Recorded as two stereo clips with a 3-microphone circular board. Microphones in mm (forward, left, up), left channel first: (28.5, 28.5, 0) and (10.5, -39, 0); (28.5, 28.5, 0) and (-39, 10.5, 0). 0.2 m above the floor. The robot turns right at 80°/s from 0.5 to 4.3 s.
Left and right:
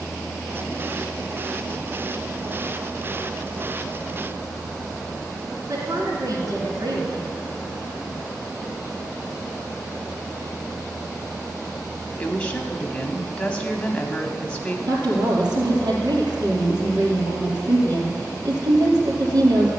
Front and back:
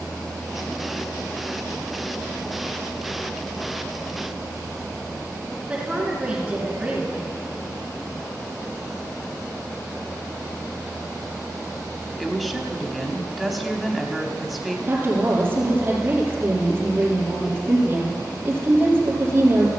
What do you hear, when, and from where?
5.7 s a woman speaking: 95° right, 2 m
12.2 s a woman speaking: 100° left, 1.0 m
14.9 s a woman speaking: 105° right, 4 m